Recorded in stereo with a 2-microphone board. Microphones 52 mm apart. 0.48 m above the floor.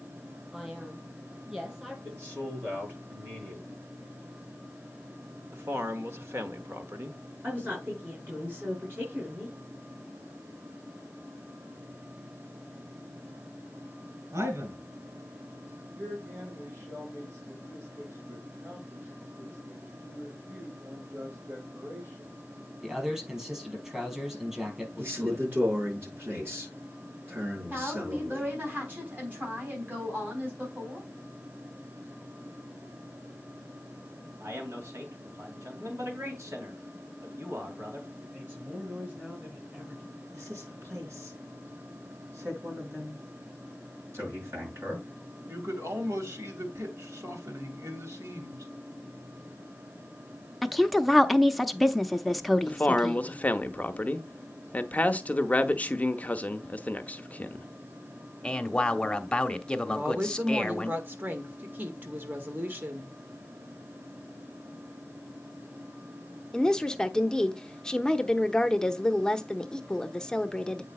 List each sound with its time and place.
0.5 s a man speaking: 10° right (ahead or behind), 5.5 m
2.0 s a man speaking: 35° right (ahead or behind), 7.5 m
5.5 s a man speaking: 50° right (ahead or behind), 1.2 m
7.4 s a woman speaking: 45° right (ahead or behind), 4.5 m
14.3 s a man speaking: 60° right (ahead or behind), 4 m
15.9 s a man speaking: 55° right (ahead or behind), 3 m
22.8 s a man speaking: 10° right (ahead or behind), 5 m
25.0 s a man speaking: 45° right (ahead or behind), 5.5 m
27.7 s a woman speaking: 35° right (ahead or behind), 4 m
34.4 s a man speaking: 75° right (ahead or behind), 3.5 m
38.2 s a man speaking: 25° right (ahead or behind), 4.5 m
40.3 s a woman speaking: 65° right (ahead or behind), 4 m
44.1 s a man speaking: 55° right (ahead or behind), 5.5 m
45.5 s a man speaking: 70° right (ahead or behind), 2.5 m
50.6 s a woman speaking: centre (ahead or behind), 0.7 m
52.7 s a man speaking: 25° left (ahead or behind), 0.7 m
58.4 s a man speaking: 15° left (ahead or behind), 1.0 m
59.9 s a woman speaking: 40° right (ahead or behind), 1.5 m
66.5 s a woman speaking: 10° left (ahead or behind), 0.8 m